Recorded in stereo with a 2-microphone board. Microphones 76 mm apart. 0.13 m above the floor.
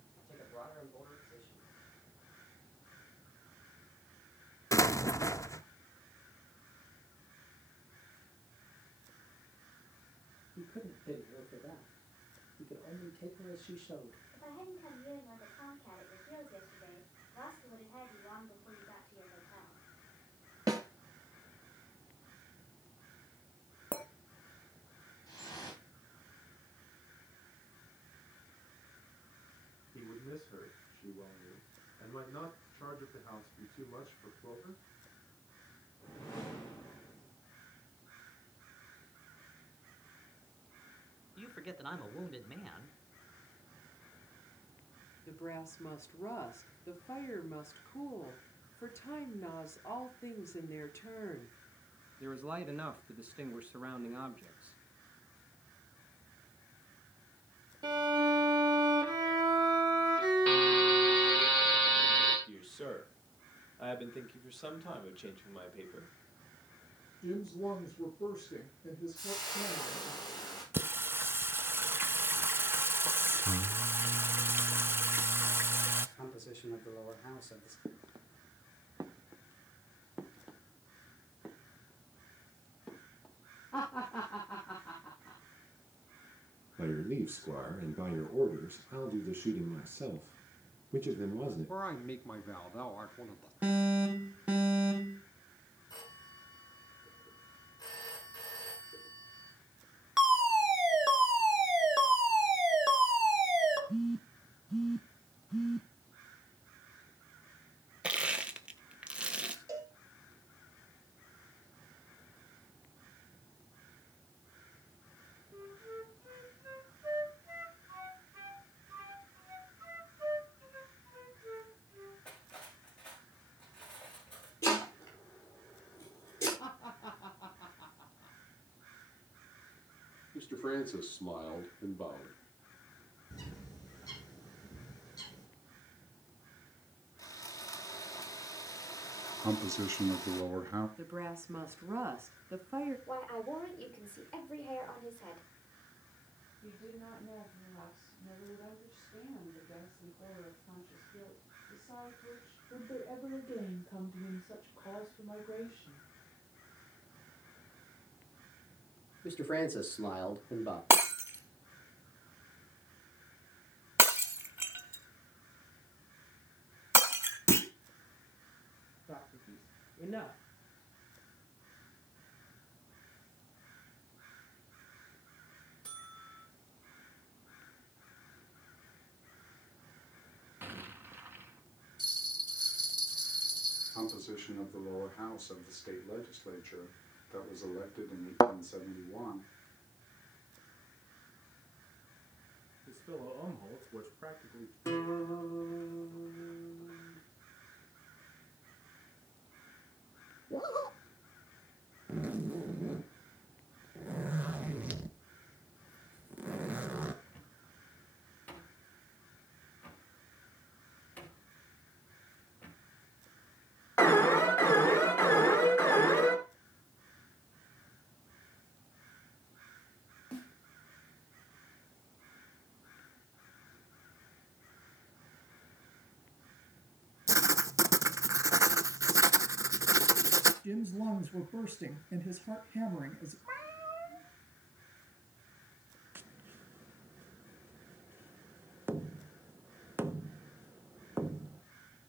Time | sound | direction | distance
0.2 | a man speaking | 40° left (ahead or behind) | 7.5 m
4.7 | an explosion | 45° left (ahead or behind) | 0.6 m
10.6 | a man speaking | 20° left (ahead or behind) | 6.5 m
14.3 | a woman speaking | 20° left (ahead or behind) | 9 m
20.7 | a snare drum | 50° right (ahead or behind) | 2.5 m
23.9 | a clink | 20° left (ahead or behind) | 0.8 m
25.3 | dripping | 45° left (ahead or behind) | 6 m
29.9 | a man speaking | 45° left (ahead or behind) | 9.5 m
36.0 | a whoosh | 35° left (ahead or behind) | 9 m
41.4 | a man speaking | centre (ahead or behind) | 1.5 m
45.3 | a woman speaking | 35° left (ahead or behind) | 2 m
52.2 | a man speaking | 20° right (ahead or behind) | 1.1 m
57.8 | a violin | 65° right (ahead or behind) | 3 m
60.5 | a buzzer | 15° left (ahead or behind) | 5.5 m
62.5 | a man speaking | centre (ahead or behind) | 4 m
67.2 | a woman speaking | 50° left (ahead or behind) | 7.5 m
69.2 | frying | 55° left (ahead or behind) | 7.5 m
70.7 | singing | 30° right (ahead or behind) | 0.7 m
76.2 | a man speaking | 30° left (ahead or behind) | 6.5 m
77.8 | footsteps | 75° right (ahead or behind) | 1.5 m
83.7 | laughter | 15° left (ahead or behind) | 6.5 m
86.8 | a man speaking | 30° right (ahead or behind) | 2.5 m
91.7 | a man speaking | 20° left (ahead or behind) | 1.0 m
93.6 | an alarm | 20° right (ahead or behind) | 3.5 m
95.9 | a phone ringing | 50° left (ahead or behind) | 7.5 m
100.2 | a fire alarm | 5° right (ahead or behind) | 3 m
103.9 | a phone buzzing | centre (ahead or behind) | 0.7 m
108.0 | crushing | 15° right (ahead or behind) | 1.3 m
109.7 | a cowbell | 45° right (ahead or behind) | 3 m
115.5 | a flute | 40° right (ahead or behind) | 2.5 m
122.2 | cutlery clinking | 15° left (ahead or behind) | 6.5 m
124.6 | chopping | 35° left (ahead or behind) | 5 m
126.6 | laughter | 55° left (ahead or behind) | 6 m
130.3 | a man speaking | 20° left (ahead or behind) | 5 m
133.3 | a bird | 50° left (ahead or behind) | 6.5 m
137.2 | sawing | 45° left (ahead or behind) | 1.5 m
139.4 | a man speaking | 40° right (ahead or behind) | 1.5 m
141.0 | a woman speaking | 30° right (ahead or behind) | 1.4 m
143.1 | a woman speaking | 20° left (ahead or behind) | 7.5 m
146.6 | a woman speaking | 45° left (ahead or behind) | 7 m
152.7 | a woman speaking | 35° left (ahead or behind) | 6 m
159.2 | a man speaking | 25° left (ahead or behind) | 3 m
160.9 | breaking glass | 35° right (ahead or behind) | 2.5 m
167.5 | a clunk | 35° left (ahead or behind) | 0.8 m
169.1 | a man speaking | 5° left (ahead or behind) | 2 m
175.8 | a buzzer | 15° left (ahead or behind) | 5.5 m
180.6 | an explosion | 30° right (ahead or behind) | 1.4 m
182.0 | a bell | 70° right (ahead or behind) | 2 m
183.9 | a man speaking | 30° left (ahead or behind) | 8 m
188.4 | a thud | 60° left (ahead or behind) | 0.7 m
192.9 | a man speaking | 35° right (ahead or behind) | 2 m
194.8 | a guitar | 35° left (ahead or behind) | 3.5 m
200.5 | a zipper | 65° left (ahead or behind) | 0.6 m
202.1 | a zipper | 20° right (ahead or behind) | 1.6 m
207.2 | a cupboard door | 20° left (ahead or behind) | 3 m
214.0 | an alarm | 30° left (ahead or behind) | 2.5 m
220.3 | a snare drum | 20° left (ahead or behind) | 5.5 m
227.3 | writing | 45° right (ahead or behind) | 0.6 m
230.6 | a woman speaking | 25° right (ahead or behind) | 3 m
233.4 | a cat meowing | 30° right (ahead or behind) | 3.5 m
236.2 | tapping | 30° right (ahead or behind) | 0.8 m